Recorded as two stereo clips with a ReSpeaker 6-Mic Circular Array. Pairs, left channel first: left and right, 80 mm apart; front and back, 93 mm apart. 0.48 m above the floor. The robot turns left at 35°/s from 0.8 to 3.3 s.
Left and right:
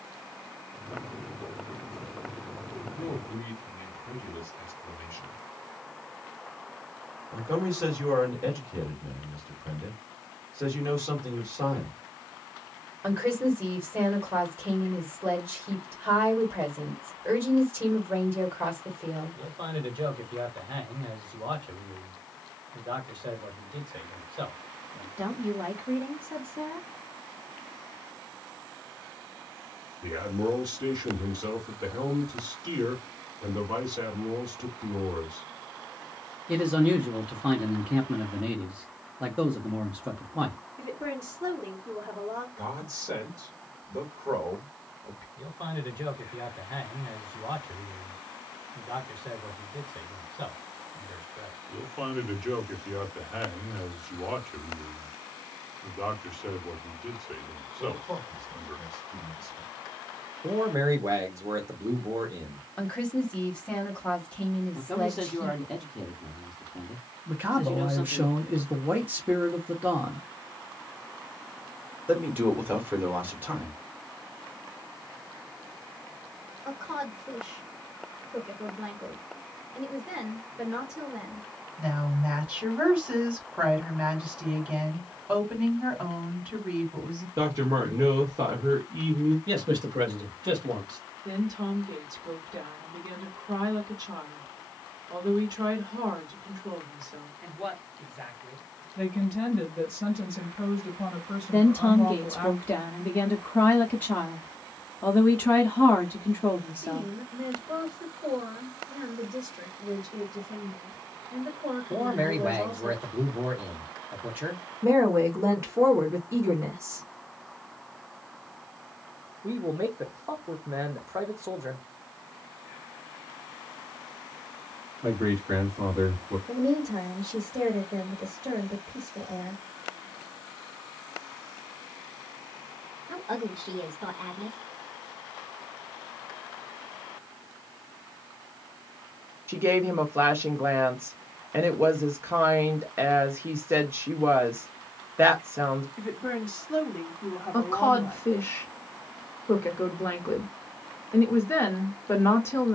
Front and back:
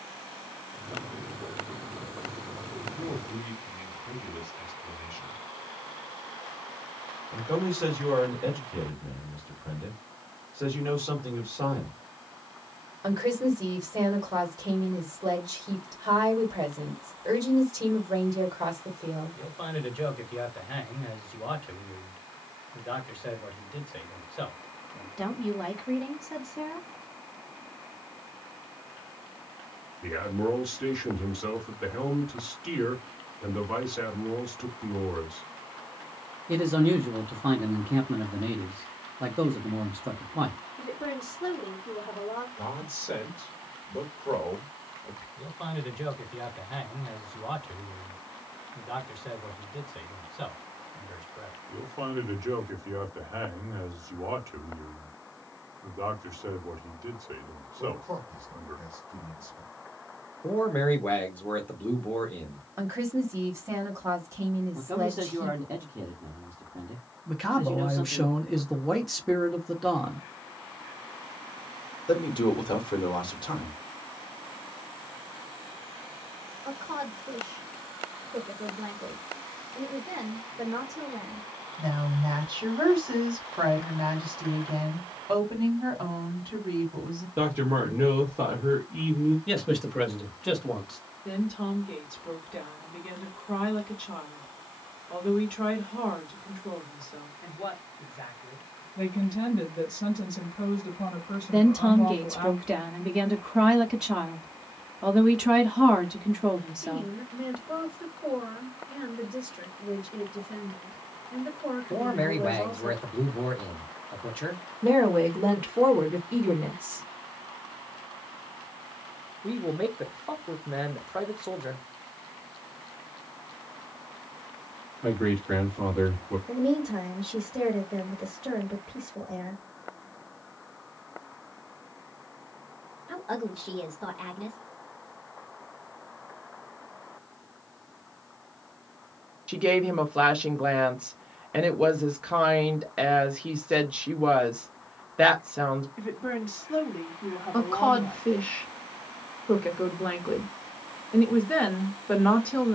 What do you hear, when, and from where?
2.8 s a man speaking: 140° left, 1.3 m; by 5.4 s 120° left, 1.3 m
7.3 s a man speaking: 130° right, 1.7 m
13.0 s a woman speaking: 145° right, 1.5 m
19.4 s a man speaking: 75° right, 1.7 m
25.2 s a woman speaking: 90° right, 1.2 m
30.0 s a man speaking: 95° right, 1.9 m
36.5 s a man speaking: 150° right, 0.7 m
40.8 s a woman speaking: 40° right, 1.2 m
42.6 s a man speaking: 65° right, 1.6 m
45.4 s a man speaking: 90° right, 2.0 m
51.7 s a man speaking: 175° right, 0.9 m
57.8 s a man speaking: 135° right, 1.8 m
60.4 s a man speaking: 65° right, 1.0 m
62.8 s a woman speaking: 155° left, 1.2 m
64.7 s a man speaking: 175° left, 0.9 m
67.3 s a man speaking: 85° right, 0.9 m
72.1 s a man speaking: 25° right, 1.2 m
76.7 s a woman speaking: 170° right, 1.1 m
81.8 s a woman speaking: 155° right, 1.6 m
87.4 s a man speaking: 120° right, 1.0 m
89.5 s a man speaking: 85° right, 1.2 m
91.2 s a woman speaking: 80° right, 1.6 m
97.4 s a man speaking: 10° right, 1.6 m
99.0 s a woman speaking: straight ahead, 1.2 m
101.5 s a woman speaking: 105° left, 0.7 m
106.8 s a woman speaking: 105° right, 1.5 m
111.9 s a man speaking: 55° right, 1.1 m
114.8 s a woman speaking: 120° right, 1.0 m
119.4 s a man speaking: 105° right, 0.8 m
125.0 s a man speaking: 75° right, 1.6 m
126.5 s a woman speaking: 100° right, 1.7 m
133.1 s a woman speaking: 95° right, 1.1 m
139.5 s a woman speaking: 115° right, 0.8 m
146.0 s a woman speaking: 40° left, 0.7 m
147.5 s a woman speaking: 65° left, 0.8 m